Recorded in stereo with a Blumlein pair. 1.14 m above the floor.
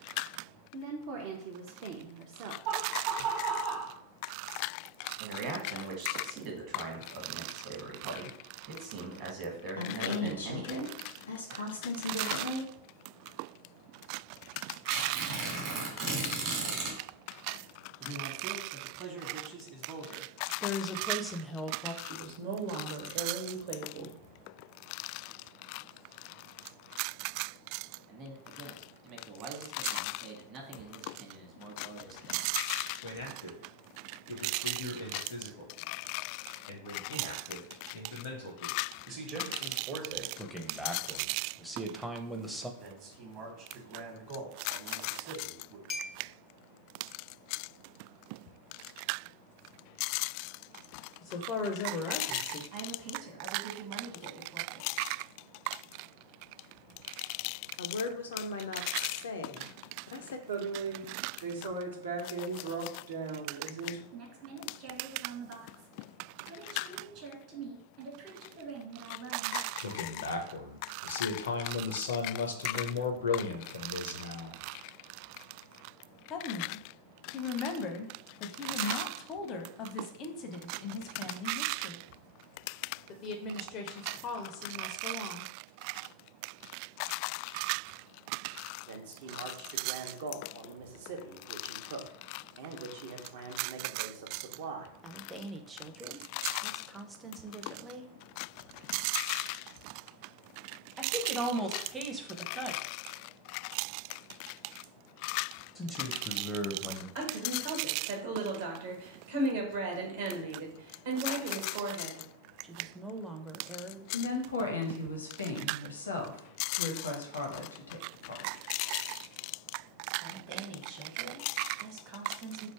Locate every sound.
0.7 s a woman speaking: 45° right, 0.6 m
2.6 s laughter: 45° right, 1.3 m
5.2 s a man speaking: 45° right, 1.2 m
9.8 s a woman speaking: 70° left, 1.0 m
14.9 s tearing paper: 40° right, 1.3 m
18.0 s a man speaking: 30° right, 1.0 m
20.6 s a woman speaking: 10° left, 0.5 m
22.0 s a woman speaking: 55° right, 1.1 m
28.1 s a man speaking: 30° right, 1.0 m
33.0 s a man speaking: 55° left, 0.7 m
39.1 s a man speaking: 40° right, 0.9 m
40.4 s a man speaking: straight ahead, 0.6 m
42.8 s a man speaking: 40° right, 1.1 m
45.9 s a clink: 30° left, 0.5 m
51.2 s a woman speaking: 35° left, 0.5 m
52.7 s a woman speaking: 45° right, 1.3 m
57.8 s a woman speaking: 65° left, 0.5 m
60.5 s a woman speaking: 70° right, 0.9 m
64.1 s a woman speaking: 40° right, 1.4 m
69.8 s a man speaking: 65° left, 0.6 m
76.3 s a woman speaking: 35° left, 0.7 m
83.1 s a woman speaking: 35° left, 0.5 m
88.9 s a man speaking: 55° right, 0.8 m
95.0 s a woman speaking: 15° right, 0.5 m
101.0 s a woman speaking: 10° right, 0.7 m
105.8 s a man speaking: 15° left, 0.6 m
107.2 s a woman speaking: 60° right, 1.1 m
112.6 s a woman speaking: 10° right, 0.6 m
114.1 s a woman speaking: 70° left, 0.8 m
120.2 s a woman speaking: 40° right, 1.1 m